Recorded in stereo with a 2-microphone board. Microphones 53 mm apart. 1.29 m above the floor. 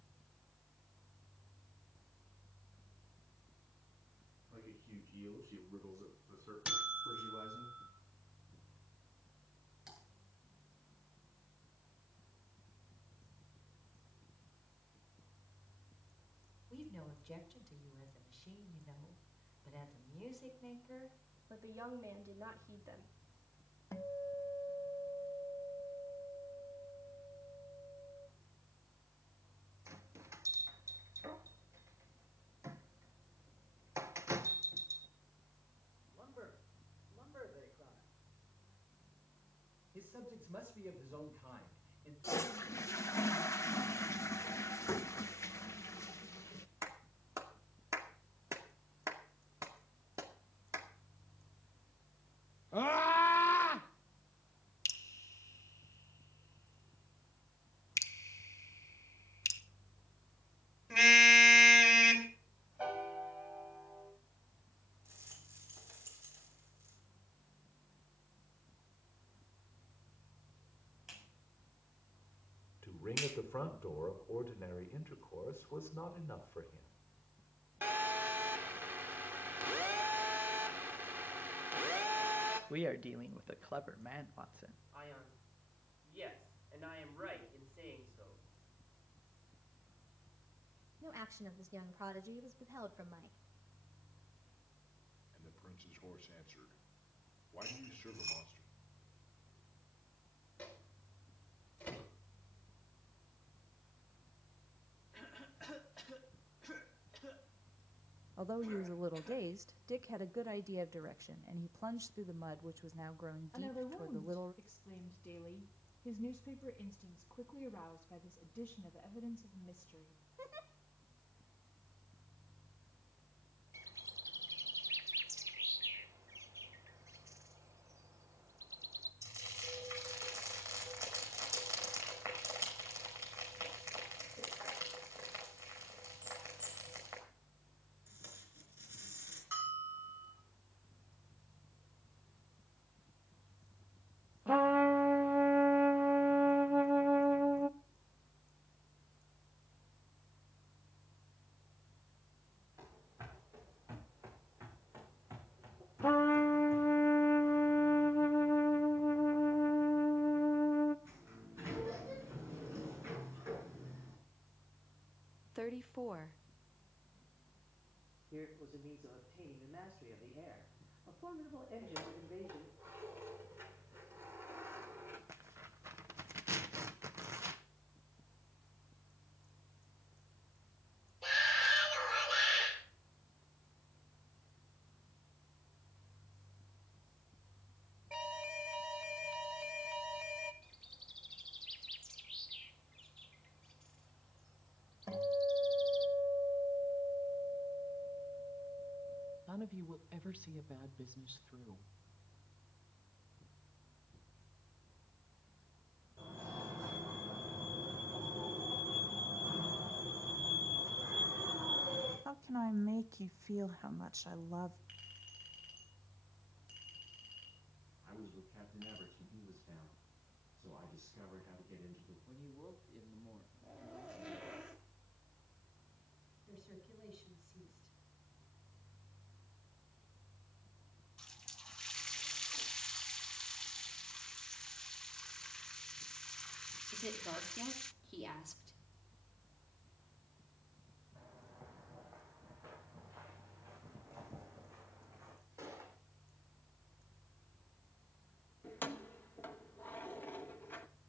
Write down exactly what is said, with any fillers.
Like a huge eel, she wriggles at the surface. Where's she rising? We've no objection to you as a machine, you know, but as a music maker... But the young man did not heed them. Lumber, lumber, they cried. His subjects must be of his own kind. And ah! To ring at the front door of ordinary intercourse was not enough for him. We are dealing with a clever man, Watson. Ion. Yes, and I am right in saying so. No action of this young prodigy was withheld from Mike. And the prince's horse answered, "Why do you serve a monster?" Although he was a little dazed, Dick had a good idea of direction, and he plunged through the mud, which was now growing deep Another toward wound, the little... exclaimed Daly, his newspaper instincts quickly aroused by this addition of evidence of mystery. Thirty-four. Here was a means of obtaining the mastery of the air, a formidable engine of invasion. None of you will ever see a bad business through. How can I make you feel how much I love you? I was with Captain Everett when he was down, so I discovered how to get into the... When you woke in the morning. Their circulation ceased. Is it dark yet? He asked.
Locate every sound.
4.5 s a man speaking: 90° right, 10 m; by 7.7 s 80° right, 11 m
6.7 s a buzzer: 25° right (ahead or behind), 5.5 m
9.9 s typing on a keyboard: 10° right (ahead or behind), 9 m
16.7 s a woman speaking: centre (ahead or behind), 4.5 m
21.5 s a woman speaking: 85° right, 3 m
23.9 s a guitar: 55° left (ahead or behind), 0.7 m
29.9 s a bell: 65° right (ahead or behind), 0.5 m
36.1 s a man speaking: 60° right (ahead or behind), 6 m
39.9 s a man speaking: 35° right (ahead or behind), 6 m
42.2 s a toilet flushing: 65° left (ahead or behind), 0.7 m
46.8 s a clap: 85° right, 2 m
52.7 s a scream: 45° left (ahead or behind), 1.7 m
54.9 s dripping: 80° left, 0.8 m
60.9 s a car horn: 10° right (ahead or behind), 3 m
62.8 s a piano: 25° right (ahead or behind), 4 m
65.0 s a rattle: 60° right (ahead or behind), 4 m
71.1 s a clap: 5° right (ahead or behind), 6.5 m
72.8 s a man speaking: 45° left (ahead or behind), 3.5 m
77.8 s a phone buzzing: 45° right (ahead or behind), 2 m
82.7 s a man speaking: 25° right (ahead or behind), 1.0 m
84.9 s a man speaking: 35° right (ahead or behind), 6.5 m
91.0 s a woman speaking: 70° right (ahead or behind), 1.5 m
95.3 s a man speaking: 25° left (ahead or behind), 3.5 m
97.6 s cutlery clinking: 80° right, 8.5 m
100.6 s a microwave: 25° left (ahead or behind), 5 m
105.1 s a cough: 5° left (ahead or behind), 3.5 m
108.4 s a woman speaking: 80° right, 0.7 m
113.5 s a woman speaking: 30° left (ahead or behind), 1.9 m
120.4 s a giggle: 65° right (ahead or behind), 1.1 m
123.7 s a bird: 70° right (ahead or behind), 0.6 m
129.2 s frying: 75° right (ahead or behind), 5 m
136.2 s a bell: 30° right (ahead or behind), 3 m
138.1 s tape being pulled: 50° right (ahead or behind), 4.5 m
139.5 s a bell: 50° right (ahead or behind), 2.5 m
144.5 s a trumpet: 35° right (ahead or behind), 0.7 m
152.8 s running footsteps: 75° right (ahead or behind), 7 m; by 156.9 s 70° right (ahead or behind), 5 m
156.0 s a trumpet: 45° left (ahead or behind), 0.7 m
161.1 s a sliding door: 65° right (ahead or behind), 7 m
165.6 s a woman speaking: 10° right (ahead or behind), 0.7 m
168.3 s a man speaking: 35° right (ahead or behind), 3.5 m
171.8 s keys jangling: 55° right (ahead or behind), 3 m
175.3 s tearing paper: 60° right (ahead or behind), 0.9 m
181.2 s a shout: centre (ahead or behind), 5.5 m
188.1 s an alarm: 20° right (ahead or behind), 1.5 m
190.6 s a bird: 15° left (ahead or behind), 1.2 m
195.1 s a guitar: 80° right, 3.5 m
199.5 s a woman speaking: 30° right (ahead or behind), 1.3 m
206.2 s a fire alarm: 75° right (ahead or behind), 9.5 m
212.2 s a woman speaking: 80° right, 0.7 m
214.9 s a clink: 20° right (ahead or behind), 6 m
218.0 s a man speaking: 75° right (ahead or behind), 9 m
222.3 s a man speaking: 5° left (ahead or behind), 2.5 m
223.6 s a zipper: 20° right (ahead or behind), 2.5 m
226.5 s a woman speaking: 10° right (ahead or behind), 9.5 m
231.2 s a running tap: 15° left (ahead or behind), 0.6 m
236.9 s a woman speaking: centre (ahead or behind), 3.5 m
241.2 s footsteps: 75° right (ahead or behind), 7.5 m; by 245.4 s 80° right, 6 m
245.6 s a gunshot: 85° right, 4.5 m
248.6 s keys jangling: 40° left (ahead or behind), 1.0 m